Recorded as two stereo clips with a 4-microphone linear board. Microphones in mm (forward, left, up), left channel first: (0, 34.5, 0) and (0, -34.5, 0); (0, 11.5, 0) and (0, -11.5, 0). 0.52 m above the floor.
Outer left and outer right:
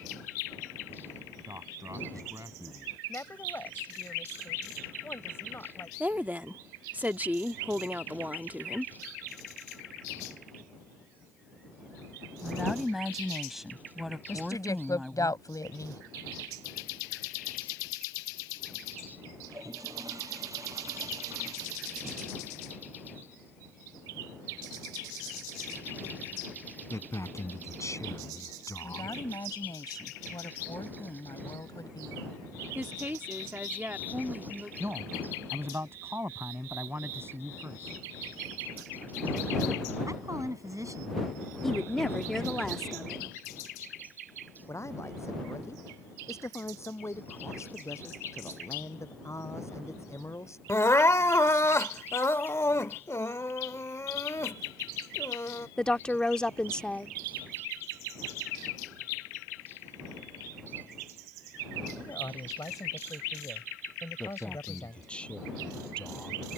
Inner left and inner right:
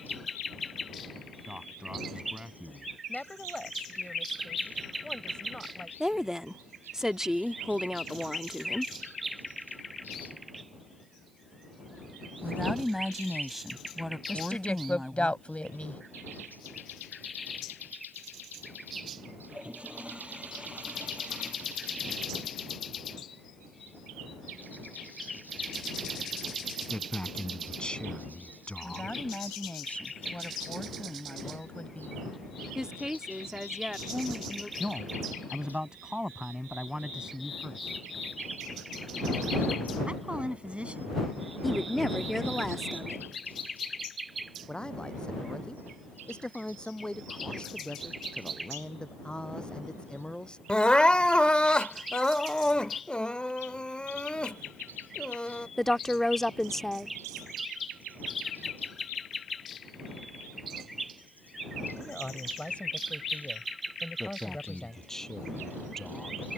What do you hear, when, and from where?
1.5 s a man speaking: 60° right (ahead or behind); by 3.0 s 50° right (ahead or behind)
3.1 s a woman speaking: 40° left (ahead or behind)
6.0 s a woman speaking: 25° right (ahead or behind)
12.4 s a woman speaking: 5° right (ahead or behind)
14.3 s a woman speaking: 60° left (ahead or behind)
19.4 s a toilet flushing: 55° right (ahead or behind)
26.9 s a man speaking: 50° left (ahead or behind)
28.8 s a woman speaking: 75° left (ahead or behind)
32.8 s a woman speaking: 30° right (ahead or behind)
34.8 s a man speaking: 35° right (ahead or behind)
40.1 s a woman speaking: 55° right (ahead or behind)
41.6 s a woman speaking: 5° left (ahead or behind)
44.7 s a man speaking: 45° left (ahead or behind)
50.7 s crying: 45° left (ahead or behind)
55.8 s a woman speaking: 15° left (ahead or behind)
62.0 s a man speaking: 65° left (ahead or behind)
64.2 s a man speaking: 15° left (ahead or behind)